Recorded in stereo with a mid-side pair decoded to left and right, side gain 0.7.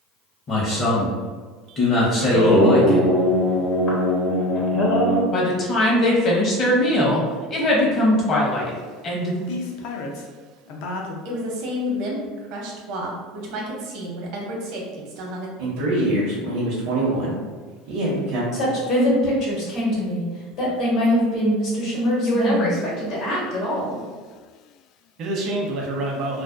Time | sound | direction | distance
0.5 | a man speaking | 40° left | 0.8 m
2.2 | singing | 40° left | 0.7 m
5.3 | a woman speaking | 40° left | 0.9 m
9.5 | a man speaking | 70° left | 0.5 m
11.2 | a woman speaking | 65° right | 0.7 m
15.6 | a man speaking | 65° right | 0.6 m
18.5 | a woman speaking | 60° left | 1.1 m
22.2 | a woman speaking | 65° left | 1.2 m
25.2 | a man speaking | 50° right | 0.7 m